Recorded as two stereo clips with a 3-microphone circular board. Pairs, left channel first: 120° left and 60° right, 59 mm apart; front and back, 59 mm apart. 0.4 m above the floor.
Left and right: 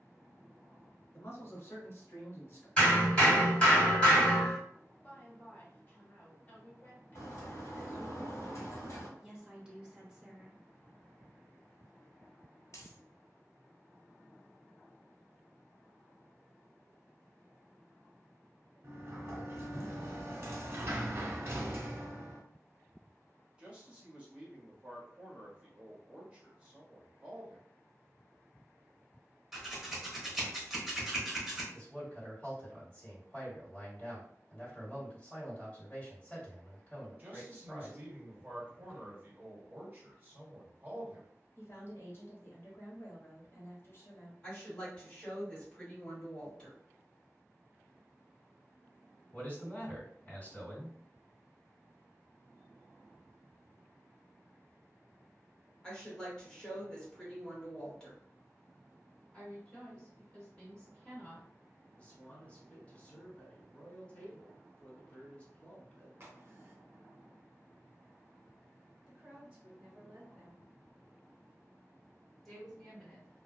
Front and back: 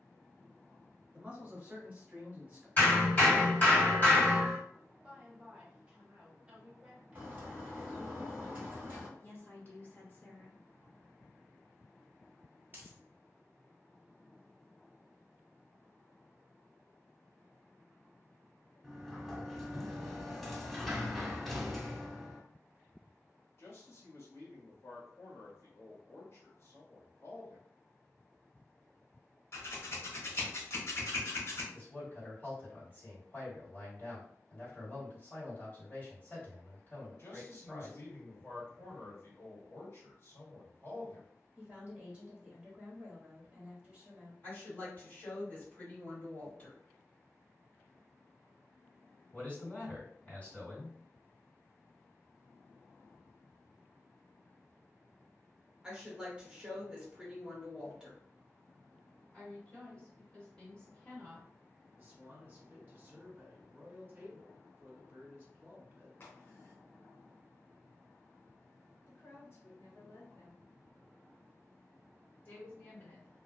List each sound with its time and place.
1.1 s a man speaking: 135° left, 1.4 m
2.8 s hammering: 55° left, 1.9 m
5.0 s a woman speaking: 130° left, 1.1 m
7.2 s a bird: 125° left, 1.2 m
9.2 s a woman speaking: 15° left, 1.0 m
12.7 s a dropped coin: 130° left, 0.7 m
18.8 s a sliding door: 90° right, 0.7 m
23.6 s a man speaking: 5° left, 1.0 m
29.5 s scissors: 25° left, 0.9 m
31.7 s a man speaking: 55° left, 1.8 m
37.2 s a man speaking: 10° right, 1.8 m
41.6 s a woman speaking: 120° left, 1.1 m
44.4 s a woman speaking: 50° left, 1.9 m
49.3 s a man speaking: 60° left, 2.0 m
55.8 s a woman speaking: 155° left, 0.9 m
59.3 s a woman speaking: 65° left, 1.5 m
62.0 s a man speaking: 170° left, 1.0 m
66.2 s a crack: 30° right, 1.0 m
69.1 s a woman speaking: 10° left, 1.2 m
72.5 s a woman speaking: 35° left, 1.1 m